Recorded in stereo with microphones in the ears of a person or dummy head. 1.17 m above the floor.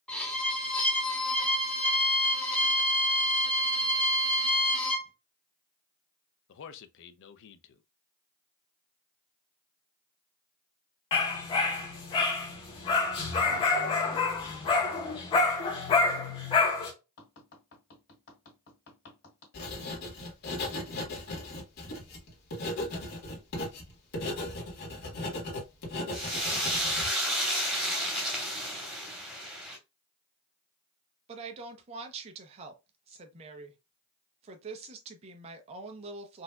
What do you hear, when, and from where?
0.1 s a violin: 10° left (ahead or behind), 0.7 m
6.5 s a man speaking: 65° left (ahead or behind), 0.5 m
11.1 s a dog barking: 30° left (ahead or behind), 1.0 m
17.2 s tapping: 60° left (ahead or behind), 2 m
19.5 s writing: 55° left (ahead or behind), 1.6 m
26.1 s frying: 5° left (ahead or behind), 0.9 m
31.3 s a woman speaking: 35° right (ahead or behind), 0.8 m